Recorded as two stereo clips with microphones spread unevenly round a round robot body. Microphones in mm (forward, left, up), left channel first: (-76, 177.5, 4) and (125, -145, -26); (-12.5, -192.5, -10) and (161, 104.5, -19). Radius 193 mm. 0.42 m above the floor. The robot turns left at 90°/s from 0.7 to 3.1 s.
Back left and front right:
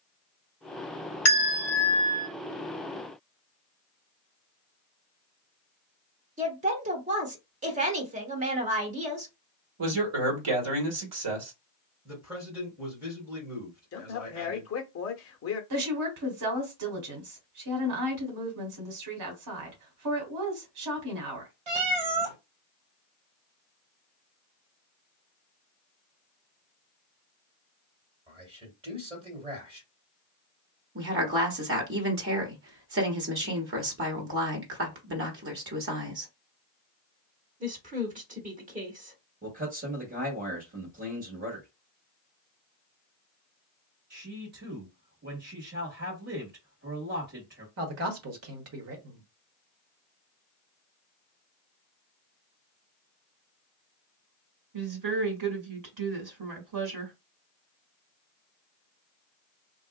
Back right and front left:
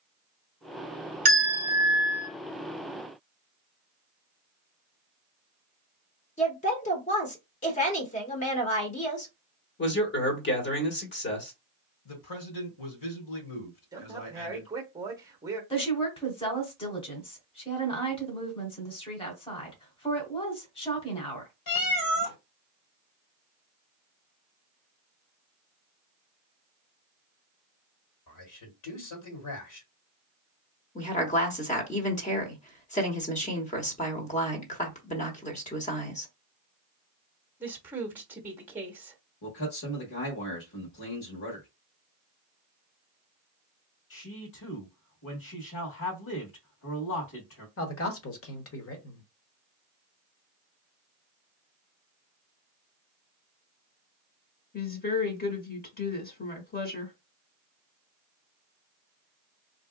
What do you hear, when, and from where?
1.2 s a bell: 75° left, 2 m; by 2.3 s 20° right, 2 m
6.4 s a woman speaking: 80° right, 0.9 m
9.8 s a man speaking: 75° right, 1.5 m
12.1 s a man speaking: 140° right, 1.9 m
13.9 s a man speaking: 125° left, 0.8 m
15.7 s a woman speaking: 50° right, 1.5 m
21.7 s a cat meowing: 90° right, 1.8 m
28.3 s a man speaking: 130° right, 2 m
30.9 s a woman speaking: 65° right, 1.2 m
37.6 s a woman speaking: 15° right, 1.0 m
39.4 s a man speaking: 120° right, 1.5 m
44.1 s a man speaking: 115° right, 1.6 m
47.8 s a man speaking: 85° right, 1.0 m
54.7 s a woman speaking: 60° right, 1.7 m